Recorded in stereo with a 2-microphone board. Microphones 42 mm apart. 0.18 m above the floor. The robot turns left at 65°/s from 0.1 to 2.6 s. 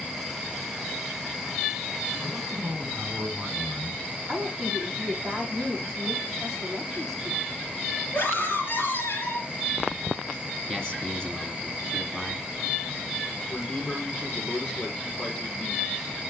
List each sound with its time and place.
2.2 s a man speaking: 5° left (ahead or behind), 8 m; by 4.0 s 20° right (ahead or behind), 8 m
4.3 s a woman speaking: centre (ahead or behind), 7.5 m
8.1 s a scream: 60° left (ahead or behind), 4 m
10.7 s a man speaking: 20° left (ahead or behind), 1.3 m
13.5 s a man speaking: 40° left (ahead or behind), 6 m